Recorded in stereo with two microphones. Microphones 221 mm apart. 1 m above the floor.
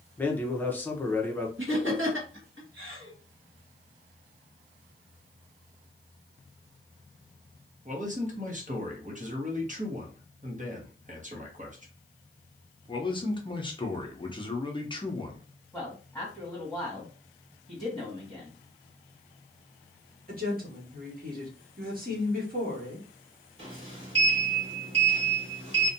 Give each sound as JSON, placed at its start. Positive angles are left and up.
{"t": 0.2, "sound": "a man speaking", "side_deg": 10, "distance_m": 0.6}
{"t": 1.6, "sound": "laughter", "side_deg": -65, "distance_m": 1.2}
{"t": 7.8, "sound": "a man speaking", "side_deg": -35, "distance_m": 0.8}
{"t": 12.9, "sound": "a man speaking", "side_deg": 20, "distance_m": 0.6}
{"t": 15.7, "sound": "a man speaking", "side_deg": 5, "distance_m": 1.6}
{"t": 20.3, "sound": "a woman speaking", "side_deg": -40, "distance_m": 1.3}
{"t": 23.6, "sound": "a sliding door", "side_deg": -30, "distance_m": 1.1}